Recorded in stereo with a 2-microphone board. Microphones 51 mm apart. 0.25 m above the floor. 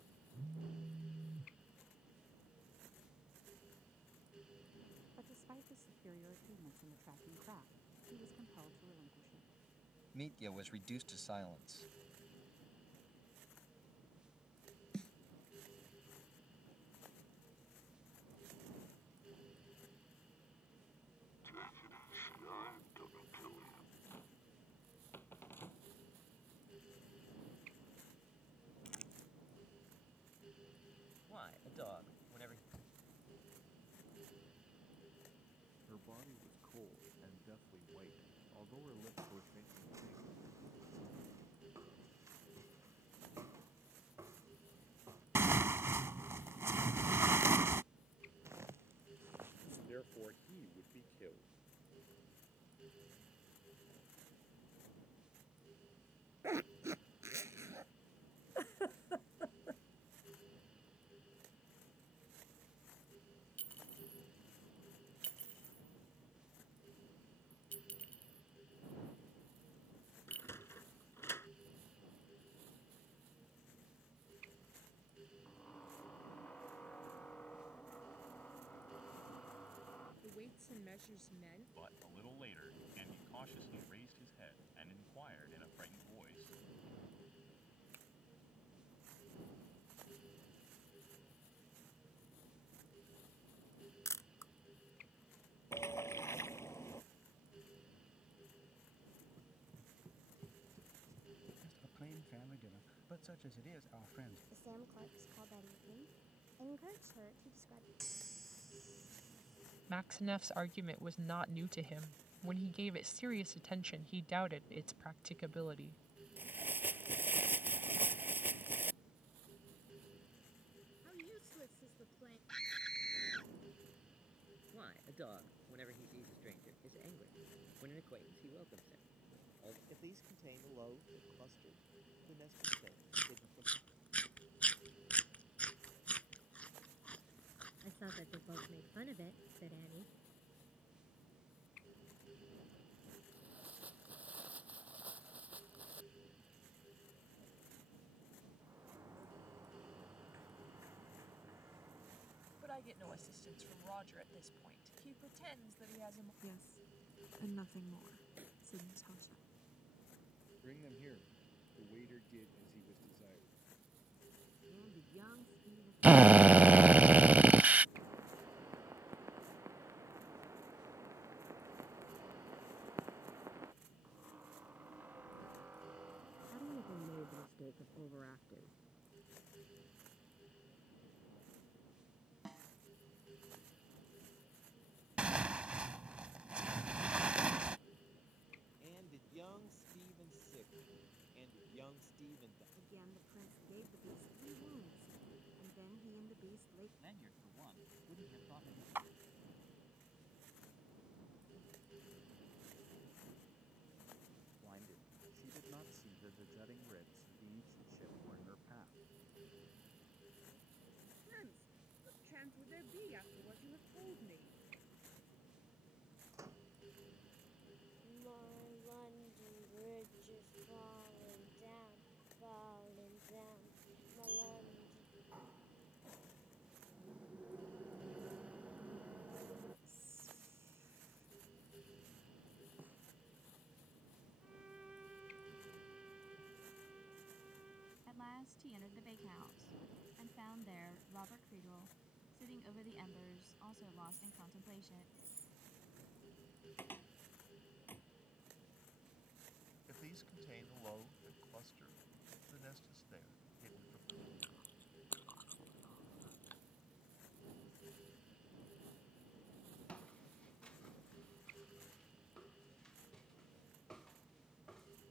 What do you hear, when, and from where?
0.3 s a phone buzzing: 15° right (ahead or behind)
5.2 s a woman speaking: 65° right (ahead or behind)
10.1 s a man speaking: 5° left (ahead or behind)
14.9 s a snare drum: 15° left (ahead or behind)
21.4 s laughter: 55° left (ahead or behind)
24.1 s a cupboard door: 45° left (ahead or behind)
28.9 s crumpling: 15° left (ahead or behind)
31.3 s a man speaking: 20° left (ahead or behind)
32.7 s a shout: 5° left (ahead or behind)
35.9 s a man speaking: 30° right (ahead or behind)
39.2 s footsteps: 85° right; by 45.2 s 65° right (ahead or behind)
45.4 s tearing paper: 60° right (ahead or behind)
48.5 s footsteps: 60° right (ahead or behind); by 49.8 s 45° right (ahead or behind)
49.9 s a man speaking: 40° left (ahead or behind)
56.4 s a zipper: 70° right (ahead or behind)
58.5 s a giggle: 50° left (ahead or behind)
63.6 s a clink: 30° left (ahead or behind)
70.3 s a sliding door: 60° left (ahead or behind)
75.5 s a squeak: 30° left (ahead or behind)
80.2 s a woman speaking: 10° left (ahead or behind)
81.8 s a man speaking: 30° left (ahead or behind)
87.9 s a finger snap: 45° right (ahead or behind)
94.0 s a camera shutter: 70° left (ahead or behind)
95.7 s a splash: 65° left (ahead or behind)
99.4 s running footsteps: 65° right (ahead or behind); by 101.5 s 80° right
101.6 s a man speaking: 15° left (ahead or behind)
104.5 s a woman speaking: 55° right (ahead or behind)
108.0 s a chime: 5° left (ahead or behind)
109.9 s a woman speaking: 20° right (ahead or behind)
116.4 s tearing paper: 40° right (ahead or behind)
121.0 s a woman speaking: 10° left (ahead or behind)
122.5 s a scream: 10° left (ahead or behind)
124.7 s a man speaking: 30° right (ahead or behind)
129.9 s a man speaking: 75° right (ahead or behind)
132.6 s chewing: 25° left (ahead or behind)
137.8 s a woman speaking: 50° right (ahead or behind)
143.3 s tearing paper: 30° right (ahead or behind)
148.6 s a sliding door: 65° right (ahead or behind)
152.6 s a woman speaking: 5° left (ahead or behind)
156.4 s a woman speaking: 60° left (ahead or behind)
158.4 s a pop: 35° right (ahead or behind)
160.6 s a man speaking: 10° left (ahead or behind)
164.7 s a man speaking: 50° right (ahead or behind)
166.0 s a drill: 35° right (ahead or behind)
167.9 s a pop: 70° right (ahead or behind)
174.0 s a squeak: 40° right (ahead or behind)
176.5 s a woman speaking: 20° left (ahead or behind)
182.4 s a snare drum: 5° right (ahead or behind)
185.2 s tearing paper: 25° right (ahead or behind)
188.8 s a man speaking: 5° right (ahead or behind)
192.8 s a woman speaking: 55° right (ahead or behind)
197.0 s a man speaking: 35° right (ahead or behind)
198.9 s a clap: 45° right (ahead or behind)
204.6 s a man speaking: 80° right
211.3 s a woman speaking: 50° right (ahead or behind)
216.3 s a microwave: 85° right
218.0 s singing: 10° right (ahead or behind)
224.2 s a sliding door: 30° right (ahead or behind)
229.9 s whispering: 55° right (ahead or behind)
232.8 s a snare drum: 35° right (ahead or behind)
234.4 s a violin: 20° right (ahead or behind)
238.1 s a woman speaking: 5° right (ahead or behind)
244.1 s keys jangling: 60° left (ahead or behind)
246.8 s a cupboard door: 45° left (ahead or behind)
249.9 s a man speaking: 10° left (ahead or behind)
254.1 s chewing: 40° left (ahead or behind)
259.9 s footsteps: 25° left (ahead or behind); by 265.0 s 10° left (ahead or behind)